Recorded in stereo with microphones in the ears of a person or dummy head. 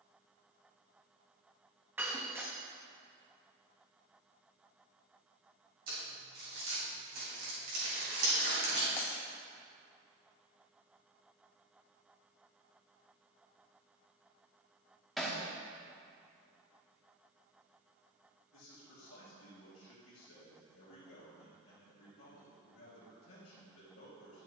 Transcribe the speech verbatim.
This is precisely what should be said in every government and every public. You have the protection that no person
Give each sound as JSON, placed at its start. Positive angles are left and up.
{"t": 2.0, "sound": "breaking glass", "side_deg": -10, "distance_m": 0.8}
{"t": 5.9, "sound": "crumpling", "side_deg": -50, "distance_m": 3.0}
{"t": 9.0, "sound": "breaking glass", "side_deg": 15, "distance_m": 1.0}
{"t": 15.2, "sound": "hammering", "side_deg": 0, "distance_m": 1.0}
{"t": 18.5, "sound": "a man speaking", "side_deg": 70, "distance_m": 1.7}